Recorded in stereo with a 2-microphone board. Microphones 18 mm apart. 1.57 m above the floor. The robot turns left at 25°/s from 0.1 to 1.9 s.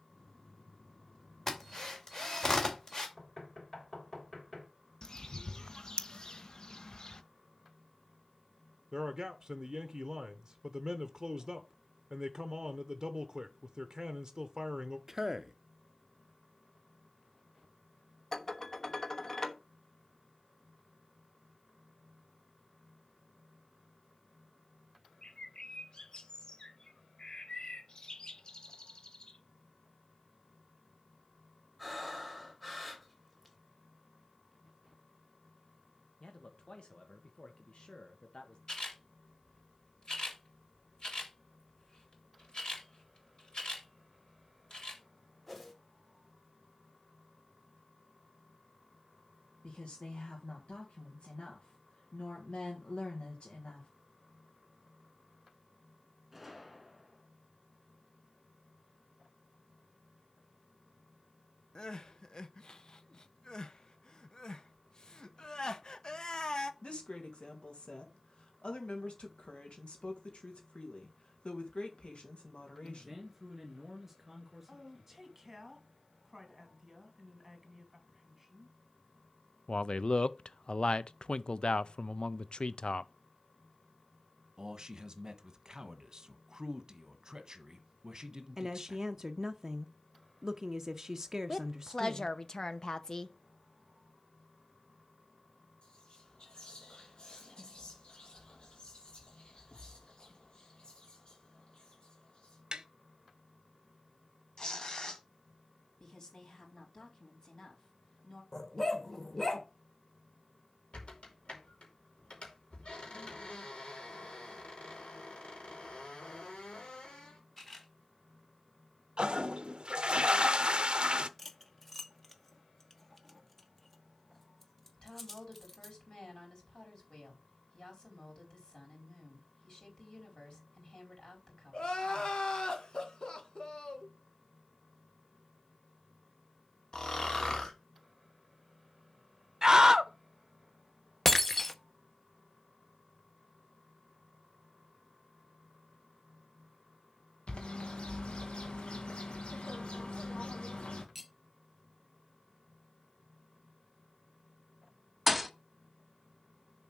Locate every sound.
1.5 s a drill: 15° left (ahead or behind), 2 m; by 3.1 s 25° left (ahead or behind), 2 m
3.2 s knocking: 25° left (ahead or behind), 3.5 m
5.0 s a bird: 40° left (ahead or behind), 0.7 m
8.9 s a man speaking: 35° right (ahead or behind), 0.8 m
15.1 s a man speaking: 15° right (ahead or behind), 0.7 m
18.3 s dishes clattering: 25° left (ahead or behind), 1.1 m
25.2 s a bird: 50° left (ahead or behind), 0.7 m
31.8 s breathing: centre (ahead or behind), 3 m
36.2 s a man speaking: 55° left (ahead or behind), 1.2 m
38.7 s a camera shutter: 40° left (ahead or behind), 4.5 m
45.5 s a whoosh: 5° left (ahead or behind), 2 m
49.6 s a woman speaking: 85° left, 1.8 m
56.3 s a gunshot: 15° right (ahead or behind), 2.5 m
61.8 s crying: 40° left (ahead or behind), 0.6 m
66.8 s a woman speaking: 70° left (ahead or behind), 2.5 m
72.8 s a man speaking: 20° right (ahead or behind), 1.9 m
74.7 s a woman speaking: 10° right (ahead or behind), 2.5 m
79.7 s a man speaking: 65° left (ahead or behind), 0.5 m
84.6 s a man speaking: 35° right (ahead or behind), 1.2 m
88.6 s a woman speaking: 25° right (ahead or behind), 0.6 m
91.5 s a woman speaking: 40° left (ahead or behind), 0.7 m
95.8 s whispering: 50° left (ahead or behind), 2 m
102.7 s tapping: 50° right (ahead or behind), 0.8 m
104.6 s tearing paper: 40° left (ahead or behind), 1.7 m
106.0 s a woman speaking: 40° left (ahead or behind), 3.5 m
108.5 s a dog barking: 30° left (ahead or behind), 1.5 m
110.9 s a squeak: 80° left, 3 m
117.6 s a camera shutter: 15° left (ahead or behind), 3.5 m
119.2 s a toilet flushing: 65° right (ahead or behind), 0.6 m
121.4 s cutlery clinking: 10° left (ahead or behind), 1.1 m
124.9 s a woman speaking: 40° left (ahead or behind), 4.5 m
131.7 s crying: 55° left (ahead or behind), 1.7 m
136.9 s snoring: 35° left (ahead or behind), 1.8 m
139.6 s a scream: 30° right (ahead or behind), 0.6 m
141.2 s breaking glass: 15° left (ahead or behind), 0.7 m
147.5 s a bird: 70° left (ahead or behind), 1.5 m
151.2 s cutlery clinking: centre (ahead or behind), 0.7 m
155.3 s a thud: 5° right (ahead or behind), 0.8 m